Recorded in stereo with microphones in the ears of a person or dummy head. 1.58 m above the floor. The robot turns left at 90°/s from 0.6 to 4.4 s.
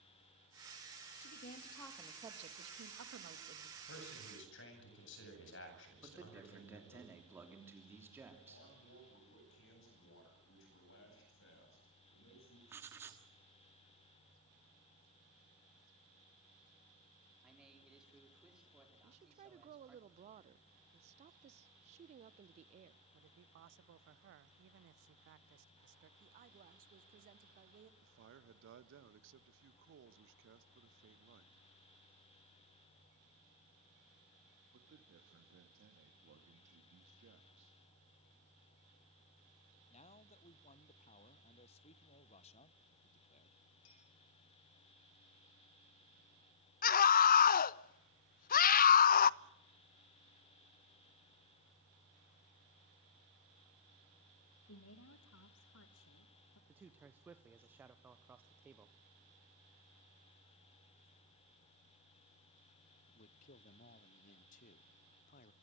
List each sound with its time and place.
1.2 s a woman speaking: 75° left, 3 m; by 3.7 s 145° right, 3 m
3.8 s a man speaking: 130° left, 8 m; by 7.0 s 75° left, 8 m
6.0 s a man speaking: 20° right (ahead or behind), 3 m
8.5 s a man speaking: 70° left (ahead or behind), 9.5 m
12.7 s writing: 20° right (ahead or behind), 1.4 m
17.4 s a man speaking: centre (ahead or behind), 5 m
19.0 s a woman speaking: 35° right (ahead or behind), 0.8 m
23.1 s a man speaking: 70° right (ahead or behind), 0.8 m
26.2 s a woman speaking: 50° right (ahead or behind), 1.3 m
28.0 s a man speaking: 65° right (ahead or behind), 1.3 m
34.7 s a man speaking: 65° right (ahead or behind), 2 m
39.9 s a man speaking: 40° left (ahead or behind), 1.1 m
43.9 s a clink: 85° left, 8 m
46.8 s a scream: 45° left (ahead or behind), 0.6 m
54.7 s a woman speaking: 75° left (ahead or behind), 1.5 m
56.7 s a man speaking: 15° right (ahead or behind), 0.9 m
63.1 s a man speaking: 50° left (ahead or behind), 0.7 m